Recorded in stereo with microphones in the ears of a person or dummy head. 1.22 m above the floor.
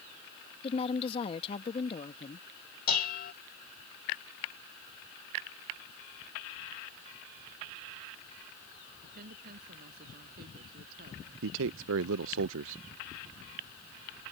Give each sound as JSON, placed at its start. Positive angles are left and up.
{"t": 0.6, "sound": "a woman speaking", "side_deg": 30}
{"t": 2.9, "sound": "dishes clattering", "side_deg": 55}
{"t": 9.0, "sound": "a woman speaking", "side_deg": -50}
{"t": 11.4, "sound": "a man speaking", "side_deg": -70}